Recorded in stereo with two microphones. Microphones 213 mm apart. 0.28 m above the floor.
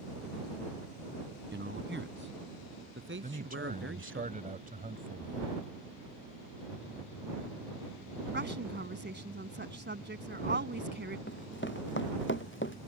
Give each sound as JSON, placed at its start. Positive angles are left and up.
{"t": 1.5, "sound": "a man speaking", "side_deg": -60}
{"t": 3.2, "sound": "a man speaking", "side_deg": -40}
{"t": 8.3, "sound": "a woman speaking", "side_deg": -55}
{"t": 11.3, "sound": "running footsteps", "side_deg": 60}